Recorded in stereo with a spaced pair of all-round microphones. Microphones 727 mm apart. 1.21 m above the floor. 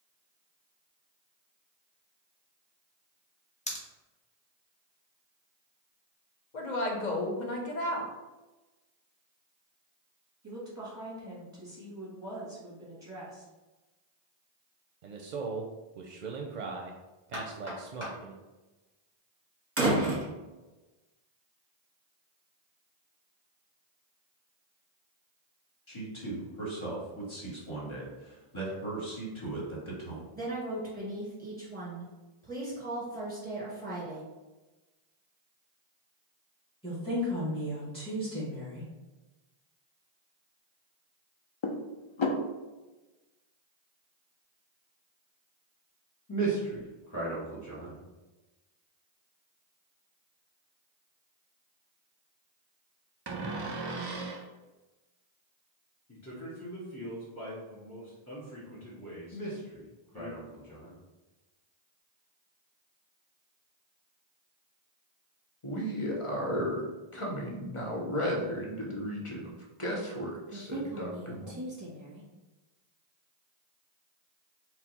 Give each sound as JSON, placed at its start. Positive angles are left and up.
{"t": 3.7, "sound": "a pop", "side_deg": 10, "distance_m": 0.7}
{"t": 6.5, "sound": "a woman speaking", "side_deg": 80, "distance_m": 0.9}
{"t": 10.4, "sound": "a woman speaking", "side_deg": -20, "distance_m": 1.8}
{"t": 15.0, "sound": "a man speaking", "side_deg": -75, "distance_m": 0.6}
{"t": 17.3, "sound": "knocking", "side_deg": 20, "distance_m": 1.8}
{"t": 19.8, "sound": "a door slam", "side_deg": -20, "distance_m": 1.2}
{"t": 25.9, "sound": "a man speaking", "side_deg": 40, "distance_m": 1.4}
{"t": 30.4, "sound": "a woman speaking", "side_deg": -10, "distance_m": 1.6}
{"t": 36.8, "sound": "a woman speaking", "side_deg": 5, "distance_m": 1.9}
{"t": 41.6, "sound": "dishes clattering", "side_deg": 45, "distance_m": 0.5}
{"t": 46.3, "sound": "a man speaking", "side_deg": 25, "distance_m": 1.3}
{"t": 53.3, "sound": "a cupboard door", "side_deg": -35, "distance_m": 0.5}
{"t": 56.1, "sound": "a man speaking", "side_deg": 20, "distance_m": 0.9}
{"t": 59.3, "sound": "a man speaking", "side_deg": 30, "distance_m": 1.3}
{"t": 65.6, "sound": "a man speaking", "side_deg": 45, "distance_m": 1.0}
{"t": 70.5, "sound": "a woman speaking", "side_deg": -25, "distance_m": 1.3}